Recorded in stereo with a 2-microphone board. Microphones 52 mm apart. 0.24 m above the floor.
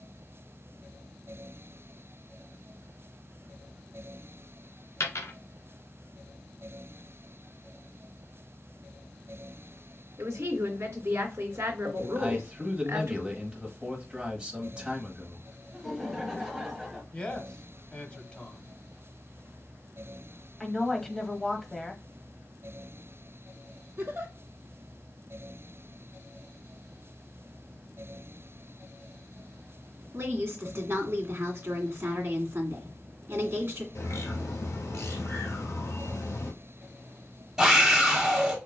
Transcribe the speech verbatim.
It was he who invented the athlete's admirable rule. I threw the nebula into the fourth drive some time ago. Yes, answered Tom. I know I can never walk there. Lady Eustace did not leave the house during the Saturday and Sunday, and engaged her...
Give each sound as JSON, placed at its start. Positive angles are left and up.
{"t": 5.0, "sound": "a dropped coin", "side_deg": 65, "distance_m": 1.2}
{"t": 10.2, "sound": "a woman speaking", "side_deg": -60, "distance_m": 2.5}
{"t": 12.2, "sound": "a man speaking", "side_deg": -20, "distance_m": 1.2}
{"t": 15.7, "sound": "laughter", "side_deg": 0, "distance_m": 1.5}
{"t": 17.1, "sound": "a man speaking", "side_deg": 20, "distance_m": 1.1}
{"t": 20.6, "sound": "a woman speaking", "side_deg": 10, "distance_m": 1.0}
{"t": 24.0, "sound": "a giggle", "side_deg": -55, "distance_m": 1.6}
{"t": 30.1, "sound": "a woman speaking", "side_deg": -55, "distance_m": 2.0}
{"t": 34.0, "sound": "a bird", "side_deg": 70, "distance_m": 1.9}
{"t": 37.6, "sound": "a scream", "side_deg": -10, "distance_m": 1.3}